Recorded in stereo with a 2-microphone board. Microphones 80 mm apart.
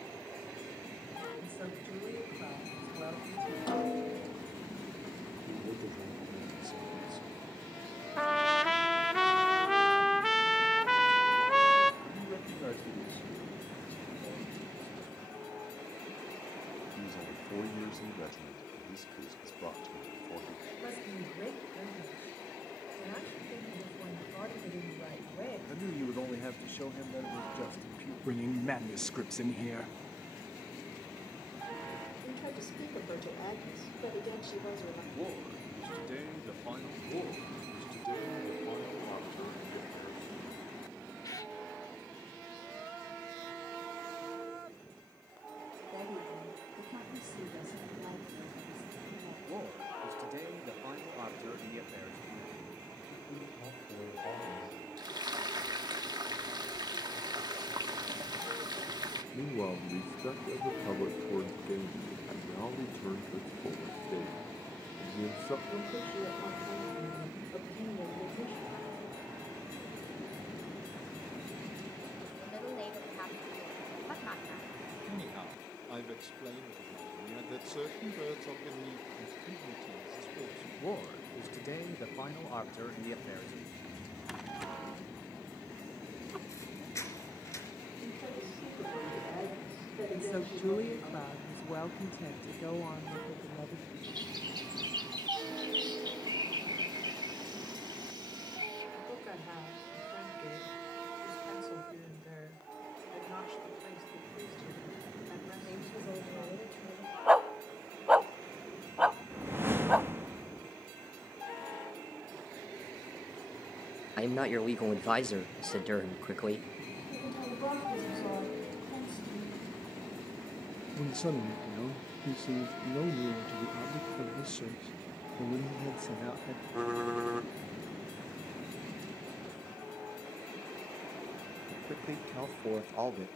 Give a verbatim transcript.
And so Julia Cloud is welcome to Four years in the regiment, and this case was brought to me before he... It must be a great privilege. And I should think if one thought of it in the right way. I knew you would only have to show him that it was just a few bringing manuscripts in here. We tried to speak of her to Agnes, but again she was reluctant. War is today the final war. Is today the final arbiter of the affairs. War is today the final arbiter in the affairs of Meanwhile, the respect of the public towards Gamgee had now returned to its former state, and he himself Anyhow, I've explained to Virginia that certain birds are beneath his dignity as a sportsman. War is today the final arbiter in the affairs of And so Julia Cloud was well content to go on with her beloved. The book I have, a friend gave, was penciled here and there. I'd notched the place that pleased her, and my name was over a little tree. I am not your legal advisor, said Durham quickly. When sun went down, he seemed no nearer to the object of his search than when he had set out at... Quickly tell forth all that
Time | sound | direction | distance
1.4 | a woman speaking | 25° right (ahead or behind) | 4 m
3.7 | a snare drum | 70° left (ahead or behind) | 5 m
5.5 | a man speaking | 65° right (ahead or behind) | 3 m
8.2 | a trumpet | 5° right (ahead or behind) | 0.8 m
12.0 | a man speaking | 20° left (ahead or behind) | 1.4 m
17.0 | a man speaking | 55° left (ahead or behind) | 1.5 m
20.7 | a woman speaking | 25° left (ahead or behind) | 3 m
25.7 | a man speaking | 25° left (ahead or behind) | 1.1 m
28.2 | a man speaking | 10° left (ahead or behind) | 0.6 m
32.2 | a woman speaking | 65° left (ahead or behind) | 3 m
35.1 | a man speaking | 15° right (ahead or behind) | 1.5 m
37.1 | a man speaking | 80° left | 2.5 m
41.2 | a bird | 45° left (ahead or behind) | 0.6 m
45.9 | a woman speaking | 55° right (ahead or behind) | 2 m
49.5 | a man speaking | 40° right (ahead or behind) | 1.6 m
52.9 | a man speaking | 60° left (ahead or behind) | 6.5 m
55.0 | frying | 60° right (ahead or behind) | 2.0 m
59.3 | a man speaking | 30° left (ahead or behind) | 0.9 m
65.7 | a woman speaking | 20° left (ahead or behind) | 3 m
72.4 | a woman speaking | 15° left (ahead or behind) | 1.3 m
75.1 | a man speaking | 10° right (ahead or behind) | 1.1 m
80.8 | a man speaking | 40° left (ahead or behind) | 0.6 m
83.7 | a drawer | 5° right (ahead or behind) | 0.6 m
86.5 | a squeak | 40° left (ahead or behind) | 3 m
88.0 | a woman speaking | 15° left (ahead or behind) | 9.5 m
90.1 | a woman speaking | 25° left (ahead or behind) | 0.5 m
94.0 | a bird | 65° right (ahead or behind) | 3.5 m
98.9 | a woman speaking | 5° right (ahead or behind) | 3 m
105.6 | a woman speaking | 25° left (ahead or behind) | 5 m
107.3 | a dog barking | 10° right (ahead or behind) | 0.5 m
109.3 | a whoosh | 25° right (ahead or behind) | 0.5 m
114.2 | a man speaking | 10° left (ahead or behind) | 0.7 m
117.1 | a woman speaking | 75° left (ahead or behind) | 6 m
121.0 | a man speaking | 10° left (ahead or behind) | 0.7 m
126.7 | typing on a keyboard | 10° right (ahead or behind) | 0.7 m
131.7 | a man speaking | 30° right (ahead or behind) | 0.8 m